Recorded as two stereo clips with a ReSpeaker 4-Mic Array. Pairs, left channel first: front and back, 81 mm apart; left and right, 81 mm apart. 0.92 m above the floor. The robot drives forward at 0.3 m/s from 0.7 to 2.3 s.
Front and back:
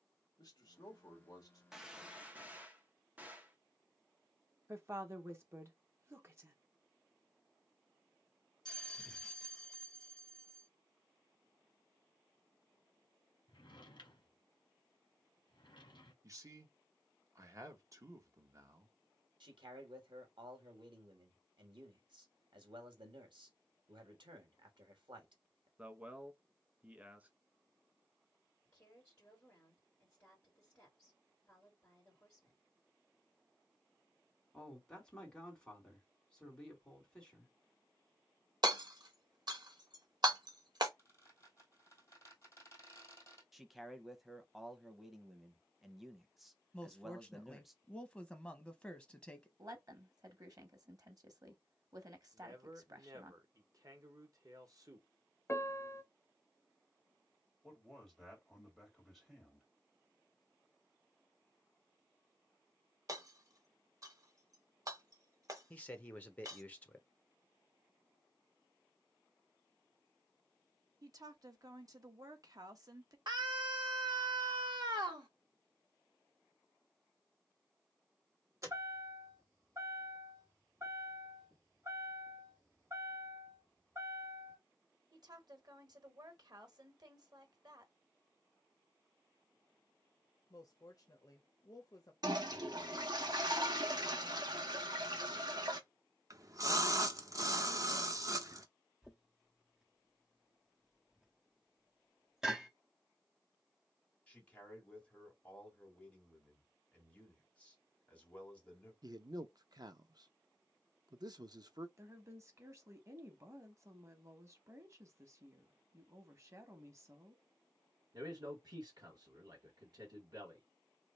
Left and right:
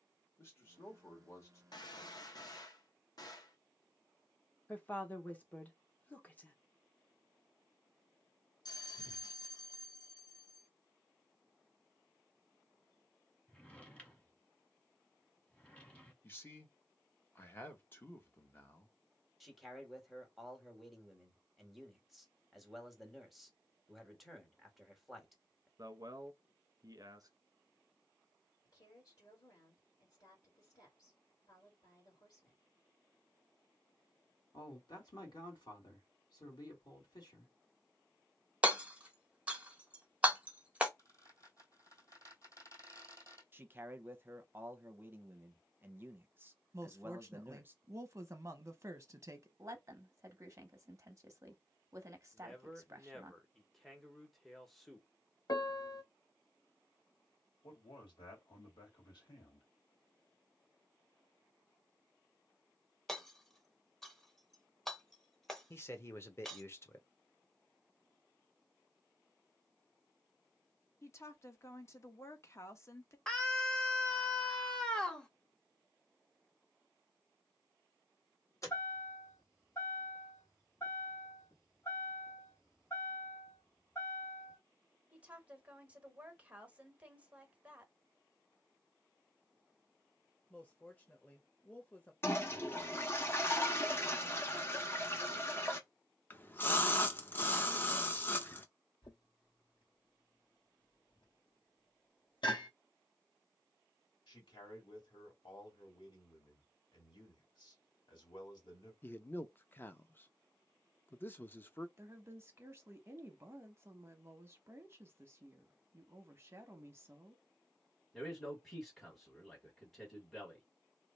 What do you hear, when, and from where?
0.4 s a man speaking: 35° left, 1.7 m; by 1.6 s 40° left, 1.5 m
1.7 s a gunshot: 95° left, 0.7 m; by 3.6 s 115° left, 0.7 m
4.7 s a woman speaking: 145° left, 0.7 m
8.7 s a bell: 80° left, 0.6 m
13.5 s a drawer: 15° left, 1.0 m
16.2 s a man speaking: 145° left, 1.0 m
19.4 s a man speaking: straight behind, 1.2 m
25.8 s a man speaking: 110° right, 0.7 m
28.6 s a woman speaking: 60° left, 2.0 m
34.5 s a man speaking: 75° left, 2 m
38.6 s hammering: 165° right, 0.9 m
41.0 s a squeak: 50° left, 1.9 m
43.5 s a man speaking: 95° right, 0.6 m
46.7 s a woman speaking: 75° right, 0.5 m
49.6 s a woman speaking: 140° right, 0.9 m
52.3 s a man speaking: straight behind, 1.1 m
55.5 s a piano: 55° left, 0.5 m
57.6 s a man speaking: 80° left, 1.8 m
63.1 s hammering: 170° left, 0.8 m
65.7 s a man speaking: 60° left, 0.8 m
71.0 s a woman speaking: 140° left, 0.9 m
73.3 s a scream: 170° left, 1.3 m
78.6 s a chime: 135° left, 1.4 m
85.1 s a woman speaking: 160° right, 1.1 m
90.5 s a woman speaking: 25° left, 0.6 m
92.2 s a toilet flushing: 150° left, 0.7 m
96.3 s a splash: 150° left, 0.6 m
99.0 s knocking: 95° left, 0.9 m
104.3 s a man speaking: 75° left, 2 m
109.0 s a man speaking: 150° left, 0.6 m
112.0 s a woman speaking: 140° right, 0.9 m
118.1 s a man speaking: 175° left, 1.5 m